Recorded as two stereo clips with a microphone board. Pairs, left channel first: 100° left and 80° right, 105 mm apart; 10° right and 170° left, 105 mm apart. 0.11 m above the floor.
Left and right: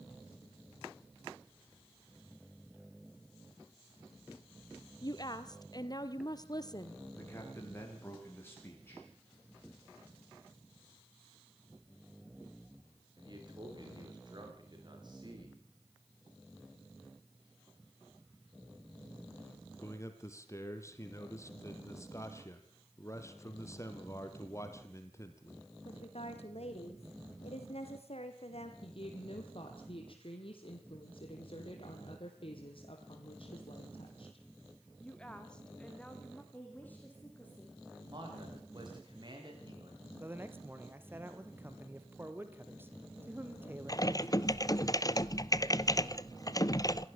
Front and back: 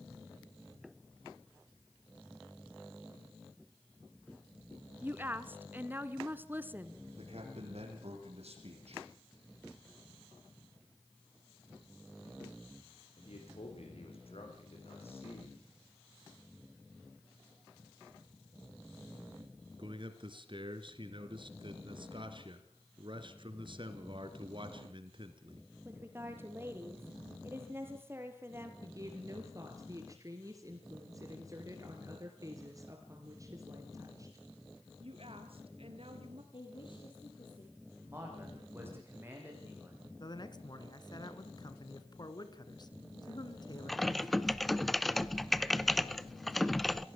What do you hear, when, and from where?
5.0 s a woman speaking: 110° left, 1.3 m
7.2 s a man speaking: 170° left, 6 m
13.2 s a man speaking: 35° right, 7.5 m
19.8 s a man speaking: 155° left, 2.5 m
25.9 s a woman speaking: 105° left, 3.5 m
28.8 s a woman speaking: 120° left, 2.5 m
35.0 s a woman speaking: straight behind, 3 m
36.5 s a woman speaking: 25° left, 4.5 m
38.1 s a man speaking: 125° right, 10 m
40.2 s a man speaking: 20° right, 2.0 m
43.9 s typing on a keyboard: 80° left, 0.6 m